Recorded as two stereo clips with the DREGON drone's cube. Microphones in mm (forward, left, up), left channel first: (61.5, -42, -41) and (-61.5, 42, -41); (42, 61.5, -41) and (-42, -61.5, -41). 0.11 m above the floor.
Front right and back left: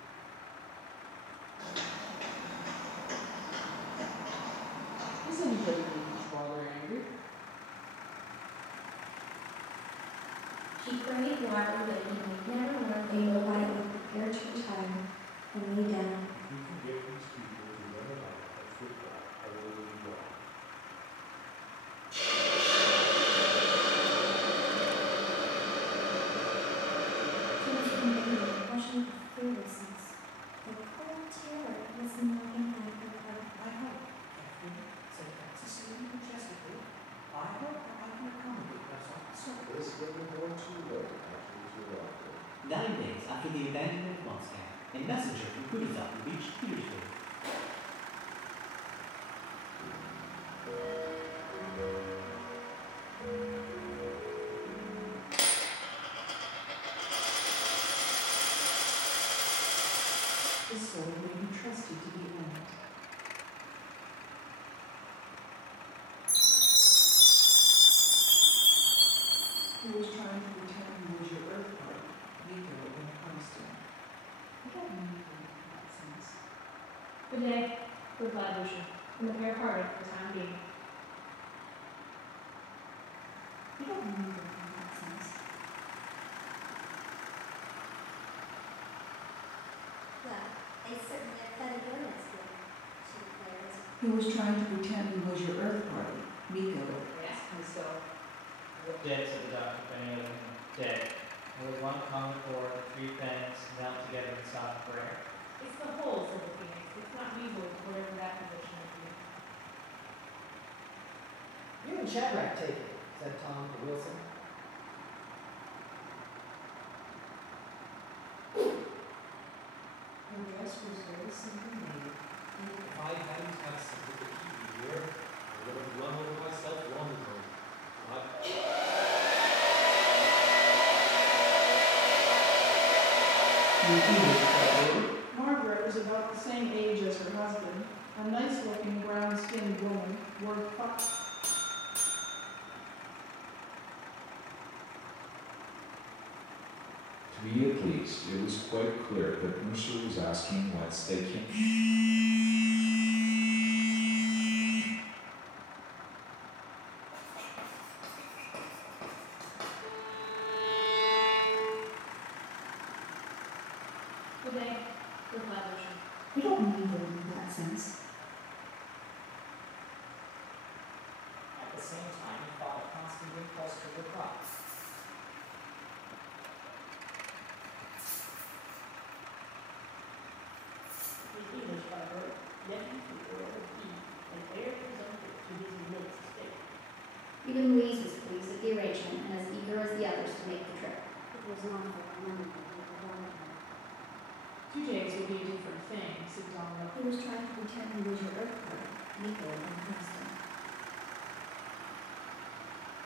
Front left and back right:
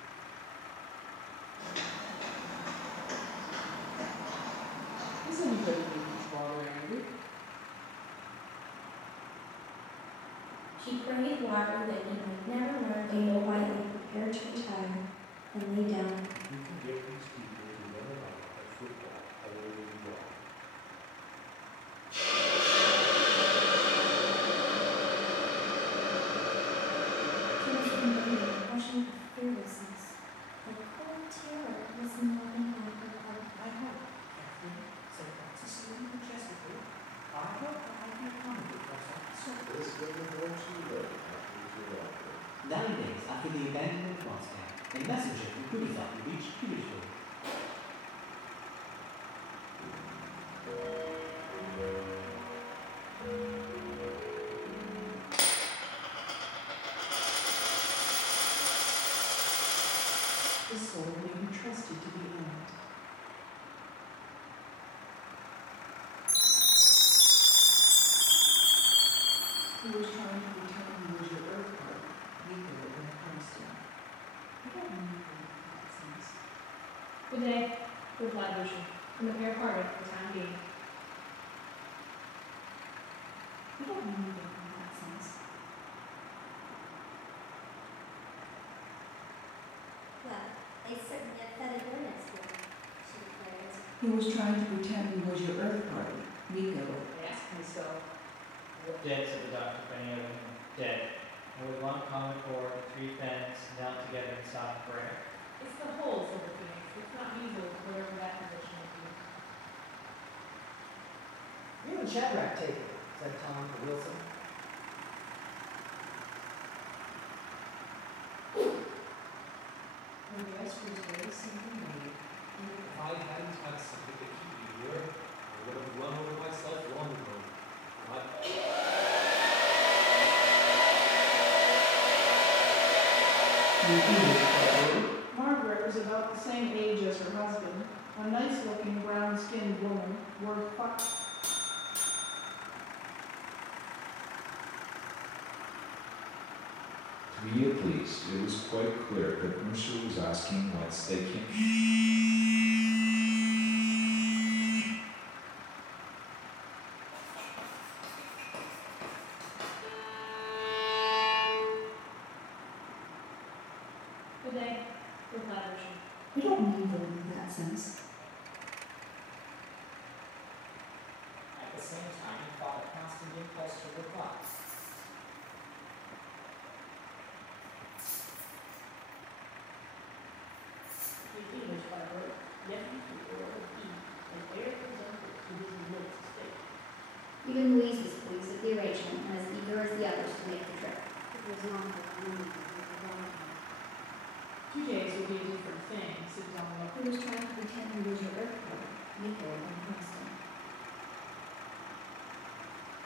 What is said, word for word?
Does anybody think he's rather angry? She prayed loudly that he might never learn. They know why he prepared to retire and lay down. You can get these people to run around at football all over the yard. Tears from baby, blushing with fearlessness. The cold terror was knocking at her heart. I hope, Catherine, said Cecilia majestically, I hope I can accommodate myself so. This doesn't go too late after too long. Nine days after the abandonment of Moscow, a messenger from Kutuzov reached Petersburg. The soul may be trusted to be owned. He was trying to determine who was your earth part, weaker when it comes to him. I don't remember that sense. Good day, replied Lucian, and the pair parted for the time being. I don't remember that sense. Well, they certainly have feathered donuts here, she declared. He was trying to pretend he was your earth party, Miko. Yes, and so. Dead, said the doctor, pointing at him. Dead. And with one common cord and three pens knelt together in soft prayer. It's the hole, said the Phoenix. It's not measles, whatever that position would be. You and Shadrach take it, said Tom to Wilson. Her dress was very simply made. If I hadn't had something to keep me here, I would have run over myself long ago. What? Margaret was about the same age as her husband, a nice-looking, brown-skinned woman, worth five. To me, at least, it was quite clear that Mercer was asking whence they came. We don't need them in that sense. At the same time, he felt a constant impulse to reply. His English barber, nephew to Earl of E, and heir presumptive to his immense estate. Even Louise was pleased with the arrangement and as eager as the others to make the trip. It was not her own. Two days would be a different thing, said Domino. He was trying to pretend he was your earth party, Miko and Princeton.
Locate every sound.
1.6 s footsteps: 80° left, 0.7 m; by 6.2 s 175° left, 2.5 m
5.2 s a woman speaking: 155° right, 1.6 m
10.8 s a woman speaking: 120° left, 1.6 m
13.1 s a woman speaking: 30° right, 1.8 m
16.3 s a man speaking: 70° right, 1.2 m
22.1 s a hiss: 160° left, 1.6 m
27.6 s a woman speaking: 150° right, 1.1 m
33.5 s a man speaking: 155° left, 1.3 m
39.7 s a man speaking: 170° right, 1.5 m
42.6 s a man speaking: 150° right, 1.9 m
47.4 s a gunshot: 135° left, 0.8 m
49.8 s a piano: 130° left, 1.8 m
55.3 s a dropped coin: 5° right, 0.5 m
60.7 s a woman speaking: 155° left, 1.7 m
66.3 s a chime: 80° left, 0.9 m
69.8 s a woman speaking: 55° right, 1.3 m
74.6 s a woman speaking: 125° left, 1.7 m
77.3 s a woman speaking: straight ahead, 1.4 m
83.8 s a woman speaking: 115° right, 1.3 m
90.2 s a woman speaking: 110° right, 1.3 m
94.0 s a woman speaking: 120° right, 1.6 m
97.1 s a woman speaking: straight behind, 1.6 m
99.0 s a man speaking: 175° left, 1.5 m
105.6 s a woman speaking: 105° left, 1.7 m
111.8 s a man speaking: 175° right, 2.0 m
118.5 s a whoosh: 100° left, 0.6 m
120.3 s a woman speaking: 40° right, 1.5 m
122.8 s a man speaking: 125° right, 1.1 m
128.3 s a hair dryer: 125° left, 1.9 m
133.8 s a man speaking: 40° right, 1.7 m
135.3 s a woman speaking: 165° left, 1.6 m
141.0 s a buzzer: 140° right, 0.8 m
147.3 s a man speaking: 25° left, 1.7 m
151.5 s a phone buzzing: 30° right, 1.1 m
157.1 s writing: 160° right, 1.2 m
159.8 s a violin: 140° left, 0.8 m
164.4 s a woman speaking: 155° left, 1.9 m
166.3 s a woman speaking: 30° left, 1.3 m
171.6 s a man speaking: 80° left, 1.8 m
174.4 s keys jangling: straight behind, 1.9 m
181.3 s a man speaking: 100° left, 1.2 m
187.4 s a woman speaking: 115° right, 1.6 m
191.3 s a woman speaking: 125° right, 1.1 m
194.7 s a woman speaking: 95° left, 1.4 m
196.9 s a woman speaking: 140° left, 2.0 m